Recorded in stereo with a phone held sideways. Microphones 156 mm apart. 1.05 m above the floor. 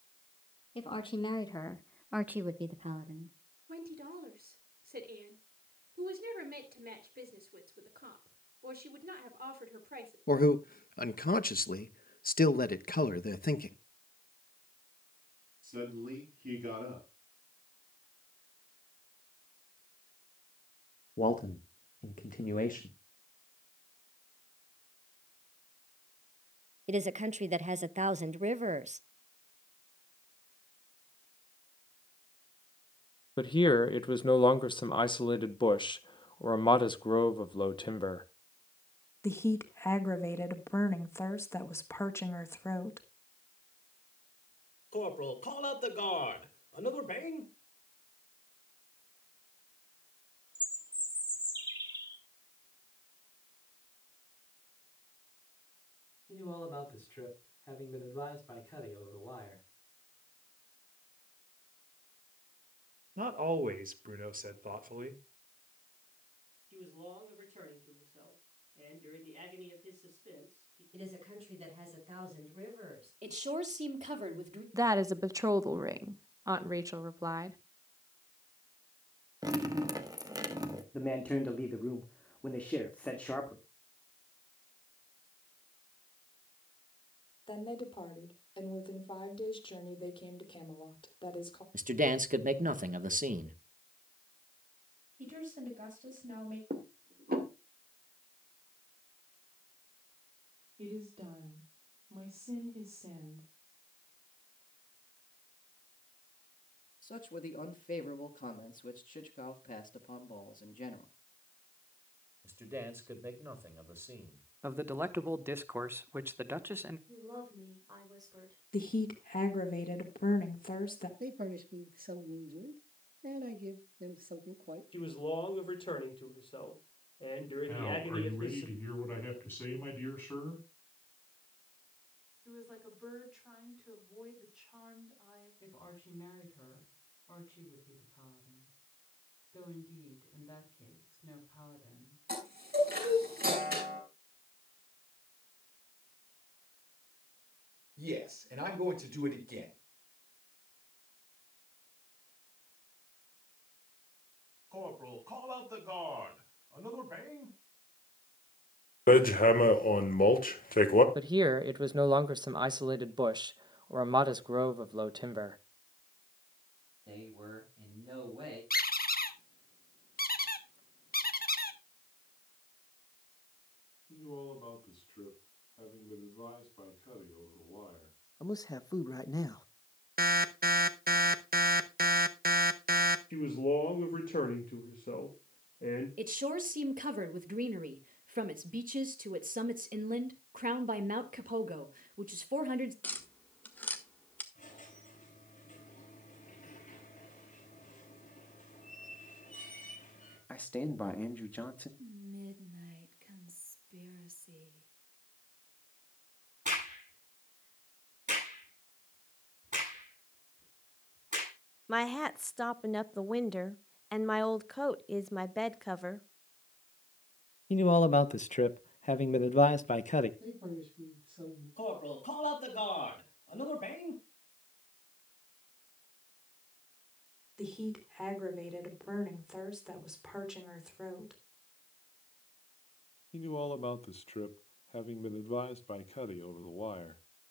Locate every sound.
0.8 s a woman speaking: 40° left (ahead or behind), 2 m; by 3.3 s 65° right (ahead or behind), 1.3 m
3.7 s a woman speaking: 80° right, 3 m
10.3 s a man speaking: 70° left (ahead or behind), 0.9 m
15.6 s a man speaking: 65° right (ahead or behind), 7.5 m
21.2 s a man speaking: 60° left (ahead or behind), 1.0 m
26.9 s a woman speaking: 50° right (ahead or behind), 0.5 m
33.4 s a man speaking: 30° left (ahead or behind), 0.8 m
39.2 s a woman speaking: 15° left (ahead or behind), 1.5 m
44.9 s a man speaking: 60° left (ahead or behind), 2.5 m
50.5 s a bird: 25° right (ahead or behind), 2 m
56.3 s a man speaking: 15° left (ahead or behind), 9.5 m
63.2 s a man speaking: 65° right (ahead or behind), 1.6 m
66.7 s a man speaking: 50° right (ahead or behind), 10 m
70.9 s a woman speaking: 40° right (ahead or behind), 10 m
73.2 s a woman speaking: 50° right (ahead or behind), 3 m
74.7 s a woman speaking: 20° right (ahead or behind), 1.0 m
79.4 s dripping: 25° right (ahead or behind), 1.3 m
80.9 s a man speaking: 10° left (ahead or behind), 2 m
87.5 s a woman speaking: 35° left (ahead or behind), 3 m
91.7 s a man speaking: 60° right (ahead or behind), 1.2 m
95.2 s a woman speaking: 55° right (ahead or behind), 6 m
96.7 s dishes clattering: 75° right (ahead or behind), 2 m
100.8 s a woman speaking: 40° right (ahead or behind), 3 m
107.0 s a man speaking: 60° left (ahead or behind), 1.7 m
112.4 s a man speaking: 25° right (ahead or behind), 2.5 m
114.6 s a man speaking: 15° right (ahead or behind), 1.0 m
117.1 s a woman speaking: 25° right (ahead or behind), 4 m
118.7 s a woman speaking: 65° left (ahead or behind), 1.6 m
121.2 s a man speaking: 70° right (ahead or behind), 1.8 m
124.9 s a man speaking: 35° left (ahead or behind), 3.5 m
127.7 s a man speaking: 15° left (ahead or behind), 8 m
132.4 s a woman speaking: 5° right (ahead or behind), 8.5 m
135.6 s a woman speaking: 25° left (ahead or behind), 9.5 m
142.3 s a chime: 85° right, 6 m
148.0 s a man speaking: 85° right, 3.5 m
154.7 s a man speaking: 20° right (ahead or behind), 6.5 m
159.1 s hammering: 65° left (ahead or behind), 1.5 m
161.2 s a man speaking: 30° right (ahead or behind), 0.8 m
167.1 s a man speaking: 30° right (ahead or behind), 6 m
168.7 s a squeak: 75° left (ahead or behind), 1.1 m
174.1 s a man speaking: 30° left (ahead or behind), 8 m
178.4 s a man speaking: 25° left (ahead or behind), 0.8 m
180.2 s an alarm: 75° right (ahead or behind), 0.9 m
183.3 s a man speaking: 65° left (ahead or behind), 1.9 m
186.2 s a woman speaking: 60° right (ahead or behind), 1.8 m
193.0 s tapping: 10° left (ahead or behind), 1.5 m
194.6 s a squeak: 55° left (ahead or behind), 6 m
200.5 s a man speaking: 10° left (ahead or behind), 1.5 m
202.0 s whispering: 70° right (ahead or behind), 1.8 m
206.7 s a crack: 55° right (ahead or behind), 8.5 m
211.9 s a woman speaking: centre (ahead or behind), 0.6 m
217.7 s a man speaking: 50° left (ahead or behind), 0.7 m
220.4 s a man speaking: 35° right (ahead or behind), 7.5 m
221.8 s a man speaking: 55° left (ahead or behind), 6 m
227.6 s a woman speaking: 5° right (ahead or behind), 3 m
233.3 s a man speaking: 40° left (ahead or behind), 1.0 m